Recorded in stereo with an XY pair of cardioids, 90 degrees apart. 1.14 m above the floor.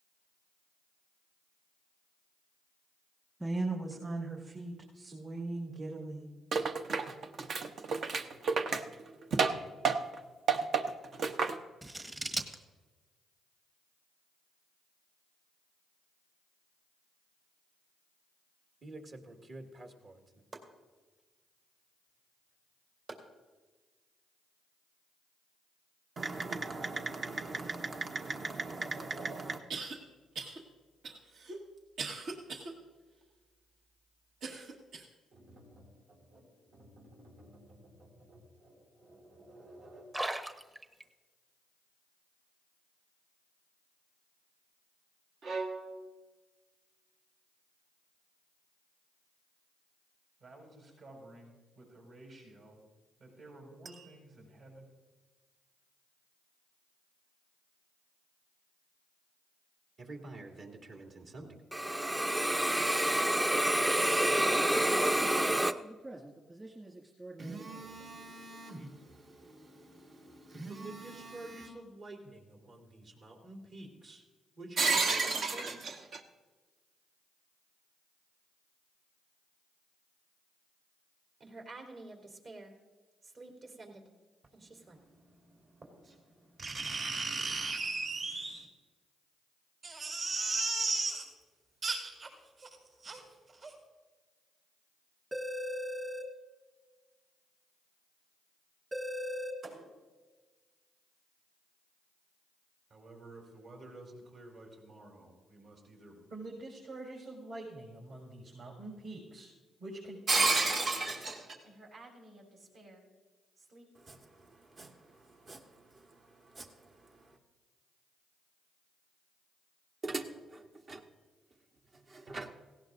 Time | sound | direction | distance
3.4 | a woman speaking | 20° right | 1.4 m
6.5 | a rattle | 60° right | 0.9 m
11.8 | scissors | 30° right | 1.4 m
18.8 | a man speaking | 50° right | 1.8 m
20.5 | chopping | 50° right | 2.5 m
26.2 | typing on a keyboard | 50° right | 1.1 m
29.7 | a cough | 65° right | 1.6 m
35.3 | tapping | 65° right | 5 m
40.1 | a splash | 25° right | 1.0 m
45.4 | a violin | 65° right | 1.3 m
50.4 | a man speaking | 65° right | 6.5 m
53.9 | tapping | 40° right | 7 m
60.0 | a man speaking | 55° right | 3 m
61.7 | a hiss | 15° right | 0.6 m
65.8 | a man speaking | 25° right | 1.9 m
67.4 | a phone buzzing | 60° right | 2.5 m
70.7 | a man speaking | 60° right | 3.5 m
74.8 | breaking glass | 70° right | 1.2 m
81.4 | a woman speaking | 55° right | 3.5 m
84.4 | writing | 55° right | 4 m
89.8 | a baby crying | 55° right | 6.5 m
95.3 | a phone ringing | 25° right | 1.9 m
99.6 | a thud | 60° right | 6.5 m
102.9 | a man speaking | 60° right | 4.5 m
106.3 | a man speaking | 65° right | 5.5 m
110.3 | breaking glass | 60° right | 2.5 m
111.6 | a woman speaking | 65° right | 6.5 m
114.0 | chopping | 50° right | 1.5 m
120.0 | dishes clattering | 45° right | 1.1 m